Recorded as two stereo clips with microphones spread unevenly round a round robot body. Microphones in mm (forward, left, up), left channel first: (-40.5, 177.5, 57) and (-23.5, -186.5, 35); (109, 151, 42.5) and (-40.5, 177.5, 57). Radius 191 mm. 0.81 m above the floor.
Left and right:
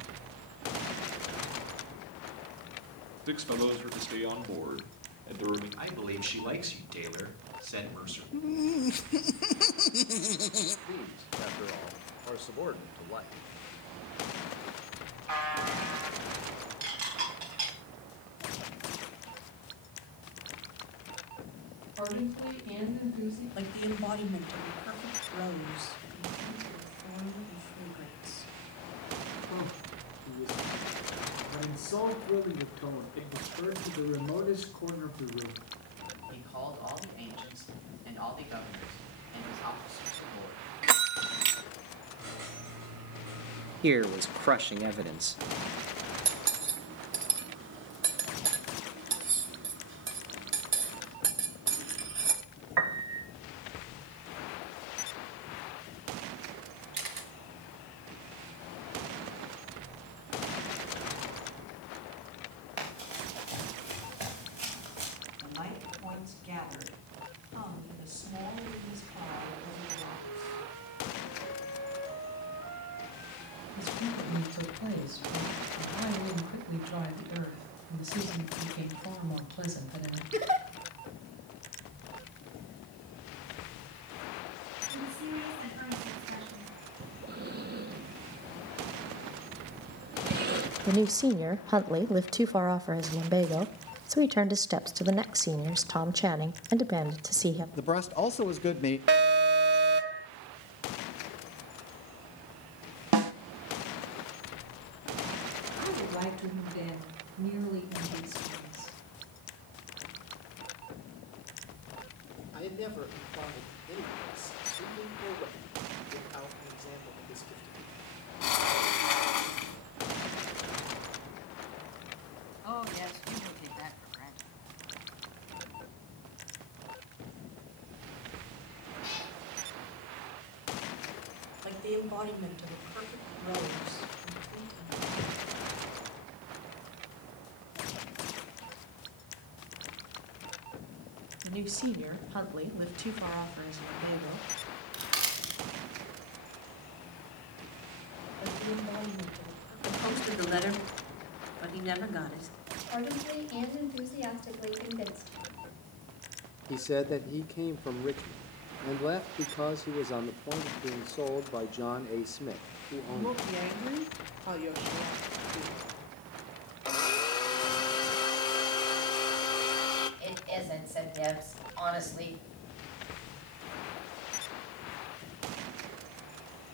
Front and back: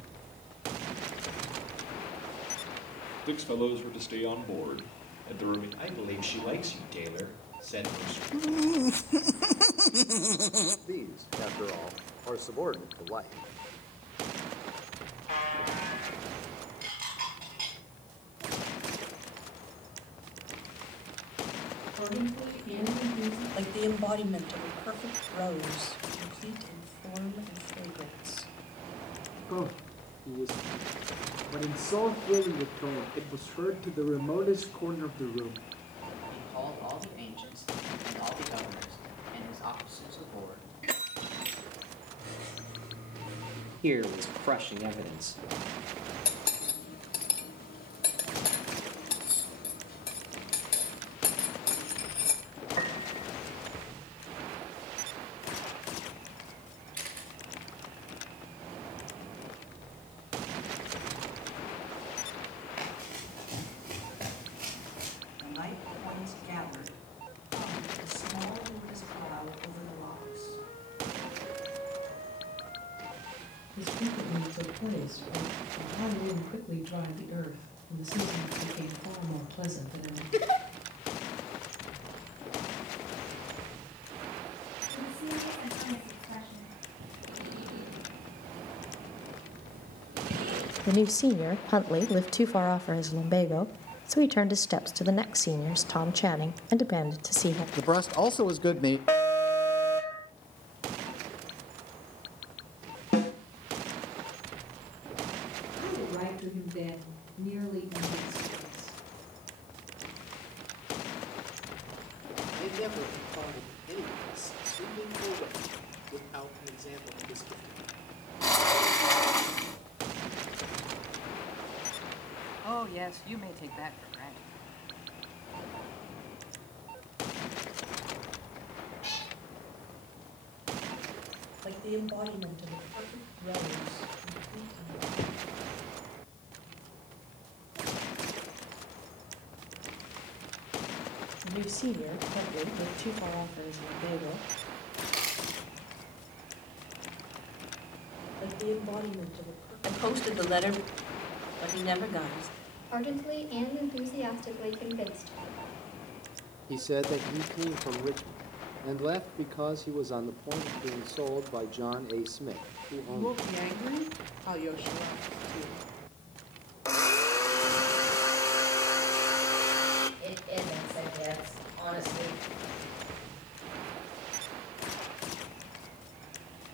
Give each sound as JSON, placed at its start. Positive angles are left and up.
{"t": 3.3, "sound": "a man speaking", "azimuth_deg": -45, "distance_m": 1.6}
{"t": 5.8, "sound": "a man speaking", "azimuth_deg": -45, "distance_m": 3.0}
{"t": 8.3, "sound": "laughter", "azimuth_deg": 40, "distance_m": 0.6}
{"t": 10.9, "sound": "a man speaking", "azimuth_deg": 50, "distance_m": 1.2}
{"t": 15.3, "sound": "a buzzer", "azimuth_deg": -45, "distance_m": 3.0}
{"t": 16.8, "sound": "dishes clattering", "azimuth_deg": -95, "distance_m": 3.5}
{"t": 22.0, "sound": "a woman speaking", "azimuth_deg": -60, "distance_m": 4.5}
{"t": 23.6, "sound": "a woman speaking", "azimuth_deg": 40, "distance_m": 2.5}
{"t": 29.5, "sound": "a man speaking", "azimuth_deg": 55, "distance_m": 1.9}
{"t": 36.3, "sound": "a man speaking", "azimuth_deg": -35, "distance_m": 6.0}
{"t": 40.8, "sound": "a bell", "azimuth_deg": -130, "distance_m": 0.6}
{"t": 42.2, "sound": "a squeak", "azimuth_deg": -125, "distance_m": 8.0}
{"t": 43.8, "sound": "a man speaking", "azimuth_deg": -145, "distance_m": 0.7}
{"t": 46.2, "sound": "cutlery clinking", "azimuth_deg": -30, "distance_m": 1.1}
{"t": 52.8, "sound": "a piano", "azimuth_deg": -75, "distance_m": 1.5}
{"t": 56.9, "sound": "a camera shutter", "azimuth_deg": -90, "distance_m": 2.0}
{"t": 62.8, "sound": "running footsteps", "azimuth_deg": -95, "distance_m": 6.0}
{"t": 65.4, "sound": "a woman speaking", "azimuth_deg": -15, "distance_m": 8.5}
{"t": 70.1, "sound": "a flute", "azimuth_deg": -125, "distance_m": 8.5}
{"t": 73.8, "sound": "a woman speaking", "azimuth_deg": -60, "distance_m": 5.0}
{"t": 80.3, "sound": "a giggle", "azimuth_deg": -25, "distance_m": 1.5}
{"t": 84.9, "sound": "a woman speaking", "azimuth_deg": -140, "distance_m": 10.0}
{"t": 87.0, "sound": "breathing", "azimuth_deg": -150, "distance_m": 0.7}
{"t": 90.9, "sound": "a woman speaking", "azimuth_deg": -25, "distance_m": 0.6}
{"t": 97.8, "sound": "a man speaking", "azimuth_deg": 25, "distance_m": 0.6}
{"t": 99.1, "sound": "an alarm", "azimuth_deg": -60, "distance_m": 0.7}
{"t": 103.1, "sound": "a snare drum", "azimuth_deg": -55, "distance_m": 0.8}
{"t": 105.8, "sound": "a woman speaking", "azimuth_deg": -95, "distance_m": 8.5}
{"t": 112.5, "sound": "a man speaking", "azimuth_deg": 15, "distance_m": 3.5}
{"t": 118.4, "sound": "a sliding door", "azimuth_deg": 55, "distance_m": 1.8}
{"t": 122.6, "sound": "a man speaking", "azimuth_deg": 60, "distance_m": 1.6}
{"t": 129.0, "sound": "a cat meowing", "azimuth_deg": 35, "distance_m": 6.0}
{"t": 131.6, "sound": "a woman speaking", "azimuth_deg": -125, "distance_m": 4.0}
{"t": 135.2, "sound": "a thud", "azimuth_deg": 30, "distance_m": 1.1}
{"t": 141.4, "sound": "a woman speaking", "azimuth_deg": -45, "distance_m": 1.7}
{"t": 144.6, "sound": "a crack", "azimuth_deg": -140, "distance_m": 4.0}
{"t": 148.4, "sound": "a woman speaking", "azimuth_deg": 25, "distance_m": 3.5}
{"t": 149.8, "sound": "a woman speaking", "azimuth_deg": 40, "distance_m": 2.5}
{"t": 152.9, "sound": "a woman speaking", "azimuth_deg": 25, "distance_m": 5.5}
{"t": 156.7, "sound": "a man speaking", "azimuth_deg": 165, "distance_m": 0.7}
{"t": 163.1, "sound": "a woman speaking", "azimuth_deg": -20, "distance_m": 1.9}
{"t": 166.8, "sound": "a blender", "azimuth_deg": 40, "distance_m": 0.6}
{"t": 170.2, "sound": "a woman speaking", "azimuth_deg": -115, "distance_m": 6.0}